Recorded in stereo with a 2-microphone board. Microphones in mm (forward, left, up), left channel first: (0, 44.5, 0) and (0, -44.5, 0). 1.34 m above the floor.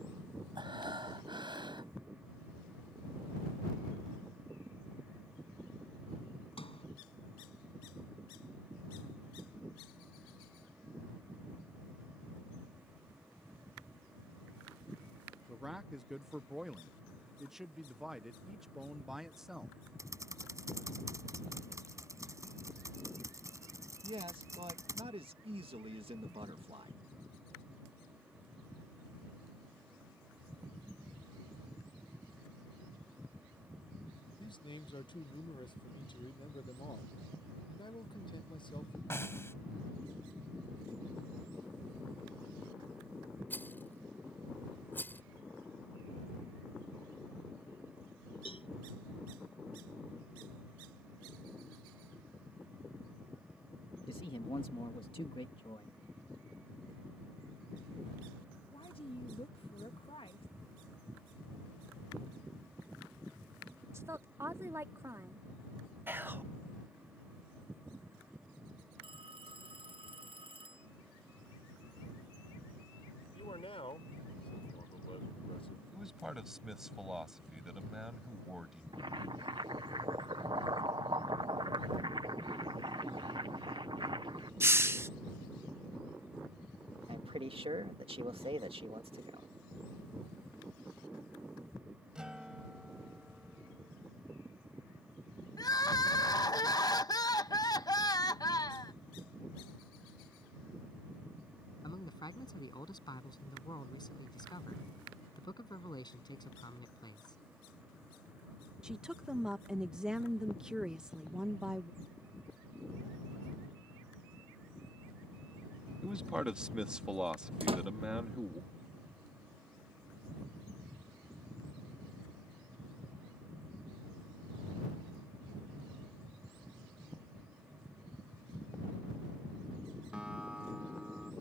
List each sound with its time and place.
0.6 s breathing: 55° right (ahead or behind)
6.6 s a sliding door: 85° left
15.5 s a man speaking: 5° right (ahead or behind)
20.0 s typing on a keyboard: 35° right (ahead or behind)
24.0 s a man speaking: 75° right (ahead or behind)
34.4 s a man speaking: 55° left (ahead or behind)
39.1 s a snare drum: 25° left (ahead or behind)
43.5 s a rattle: 20° left (ahead or behind)
48.5 s a cowbell: 70° left (ahead or behind)
54.1 s a man speaking: 65° left (ahead or behind)
58.7 s a woman speaking: 75° left (ahead or behind)
63.9 s a woman speaking: 30° right (ahead or behind)
66.1 s whispering: 20° right (ahead or behind)
69.0 s a phone ringing: 75° right (ahead or behind)
73.3 s a man speaking: 85° left
75.9 s a man speaking: 5° right (ahead or behind)
78.9 s boiling: 55° right (ahead or behind)
84.6 s a hiss: 25° right (ahead or behind)
87.1 s a man speaking: 80° right
92.2 s a guitar: 10° right (ahead or behind)
95.6 s crying: 45° left (ahead or behind)
101.8 s a man speaking: 50° left (ahead or behind)
108.8 s a woman speaking: 10° right (ahead or behind)
116.0 s a man speaking: 10° right (ahead or behind)
117.6 s a door slam: 80° right
130.1 s a guitar: 10° right (ahead or behind)